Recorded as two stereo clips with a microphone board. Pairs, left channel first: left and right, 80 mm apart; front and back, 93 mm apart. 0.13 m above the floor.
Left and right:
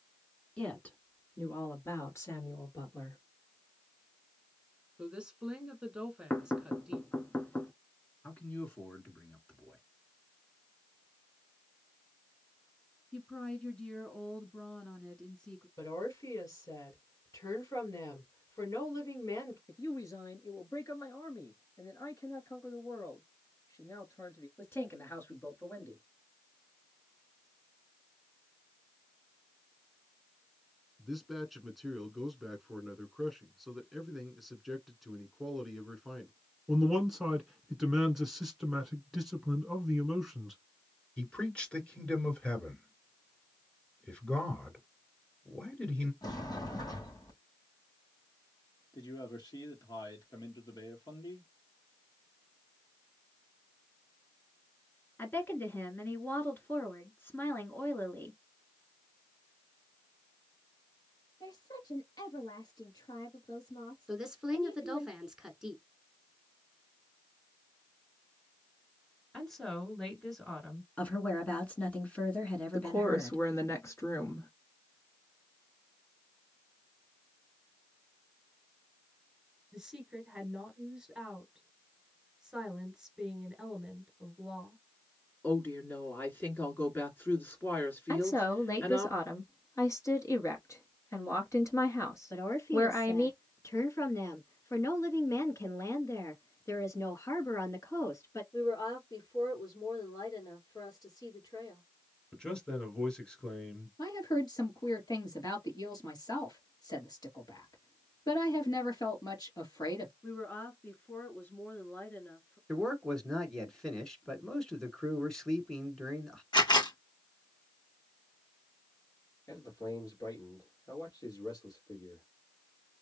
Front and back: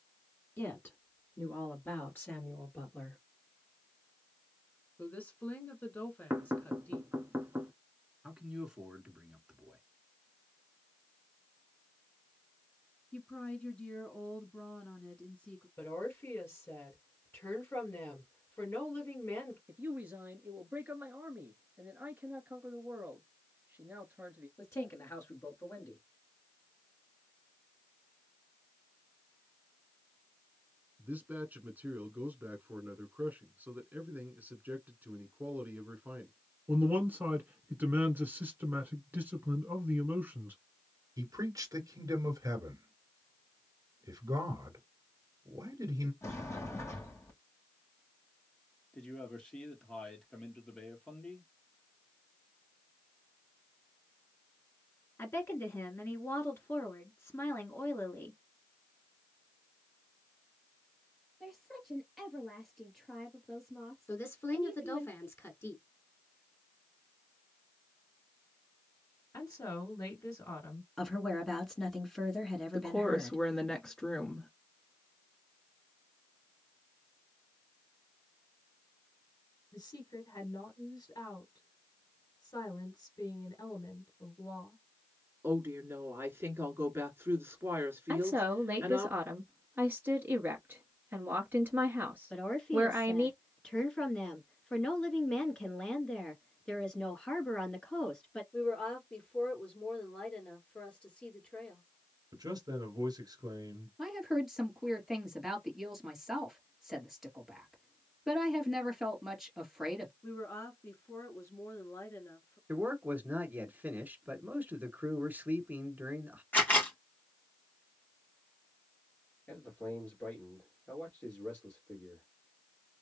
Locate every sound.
0.6 s a woman speaking: 30° left, 1.7 m; by 3.2 s 70° left, 2.5 m
5.0 s a woman speaking: 30° right, 1.3 m
6.3 s knocking: 135° left, 0.8 m
8.2 s a man speaking: 110° left, 1.6 m
13.1 s a woman speaking: 45° left, 1.2 m
15.8 s a woman speaking: 60° left, 3 m
19.7 s a man speaking: 110° left, 1.9 m
24.6 s a man speaking: 45° left, 2 m
31.0 s a man speaking: straight behind, 1.1 m
36.7 s a man speaking: 170° right, 1.1 m
41.2 s a man speaking: 160° left, 2 m
46.2 s a sliding door: 60° left, 2.5 m
48.9 s a man speaking: 80° left, 2.5 m
55.2 s a woman speaking: 45° left, 1.5 m
61.4 s a woman speaking: 90° left, 2.5 m
64.1 s a woman speaking: 15° right, 1.2 m
69.3 s a woman speaking: 10° left, 1.6 m
71.0 s a woman speaking: 75° left, 1.5 m
72.7 s a woman speaking: 80° left, 1.9 m
79.7 s a woman speaking: 10° right, 1.5 m
85.4 s a woman speaking: 135° left, 1.9 m
88.1 s a woman speaking: 115° left, 2.0 m
92.3 s a woman speaking: 75° left, 1.7 m
98.5 s a woman speaking: 75° left, 2.5 m
102.3 s a man speaking: 165° left, 2 m
104.0 s a woman speaking: 90° left, 2.5 m
110.2 s a woman speaking: 40° left, 1.5 m
112.7 s a man speaking: 155° left, 1.4 m
116.5 s a camera shutter: 70° left, 1.8 m
119.5 s a man speaking: 70° left, 2.5 m